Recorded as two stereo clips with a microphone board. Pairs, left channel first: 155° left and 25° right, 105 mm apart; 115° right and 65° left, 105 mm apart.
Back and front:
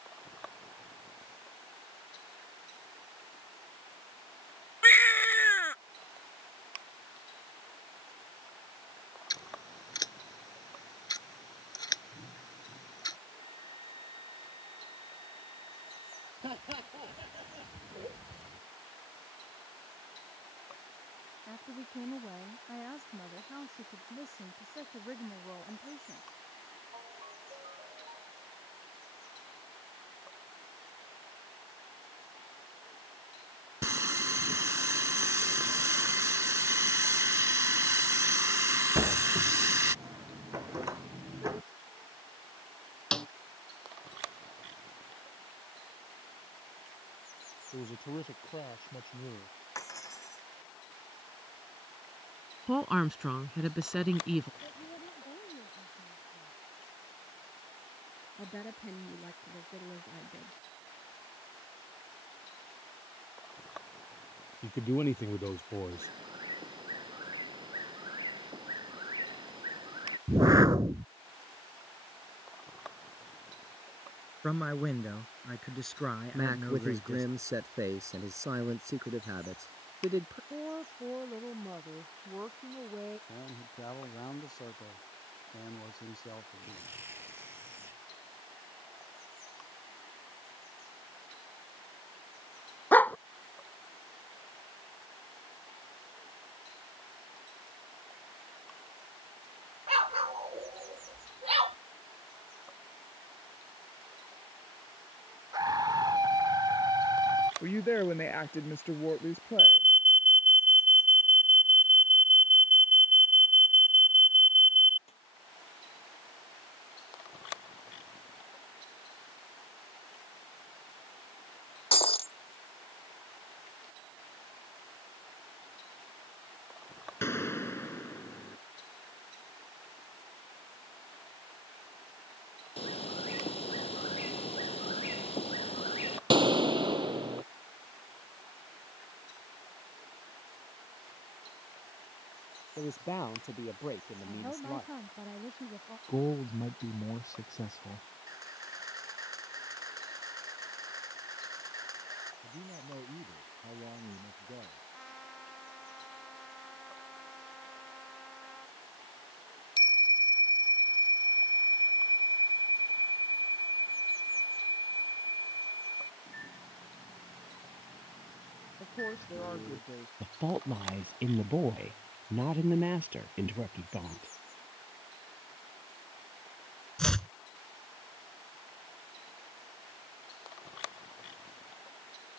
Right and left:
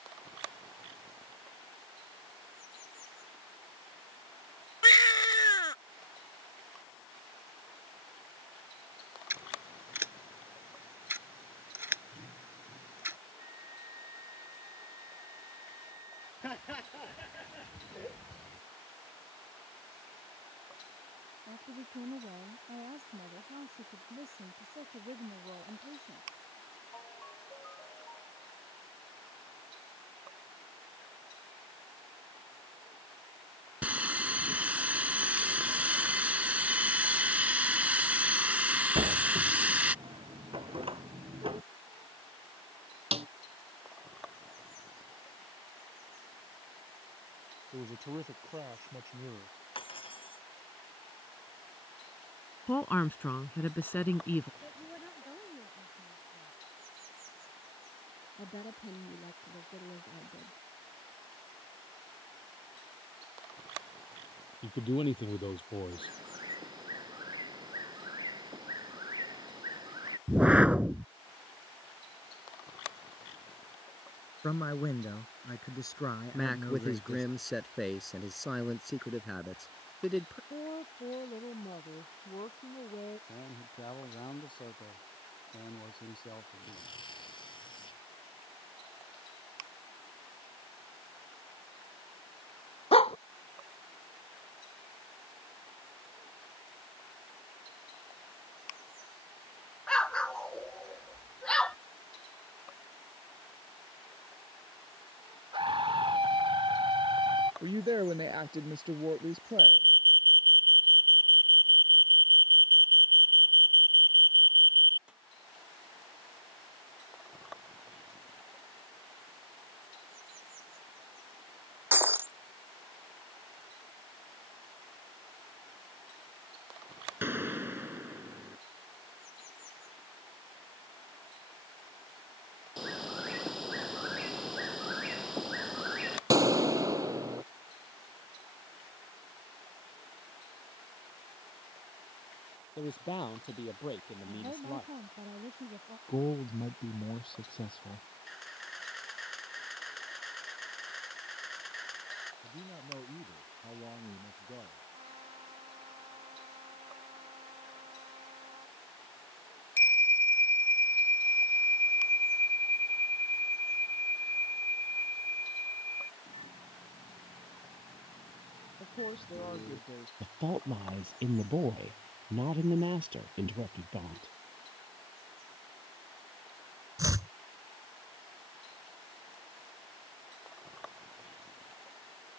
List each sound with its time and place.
4.8 s a baby crying: 140° right
9.3 s scissors: 125° left
13.4 s a flute: 120° left
16.4 s laughter: 35° right
21.5 s a woman speaking: 70° left
26.9 s a ringtone: 40° right
33.8 s sawing: 5° left
39.0 s a sliding door: 35° left
43.1 s a snare drum: 75° left
47.7 s a man speaking: 125° left
49.8 s cutlery clinking: 145° right
52.7 s a woman speaking: 100° right
54.6 s a woman speaking: 155° left
58.4 s a woman speaking: 130° right
64.6 s a man speaking: 140° right
65.9 s a bird: 20° left
70.3 s a whoosh: 5° right
74.4 s a man speaking: 115° right
76.3 s a man speaking: 20° right
80.5 s a woman speaking: 100° right
83.3 s a man speaking: 150° right
86.6 s tearing paper: 85° right
92.9 s a dog barking: 130° right
99.9 s an explosion: 30° right
105.5 s a scream: 30° left
107.6 s a woman speaking: 95° left
109.6 s an alarm: 45° left
115.1 s a snare drum: 145° left
121.9 s breaking glass: 135° left
127.2 s a gunshot: 115° left
132.8 s a bird: 155° left
136.3 s a gunshot: 15° left
142.8 s a man speaking: 145° right
144.3 s a woman speaking: 60° left
146.1 s a man speaking: 145° right
148.3 s a camera shutter: 25° right
152.4 s a man speaking: 10° right
154.9 s a trumpet: 70° left
159.8 s a bell: 175° right
166.3 s a microwave: 125° right
168.8 s a woman speaking: 140° right
170.2 s a woman speaking: 50° left
177.0 s chopping: 80° left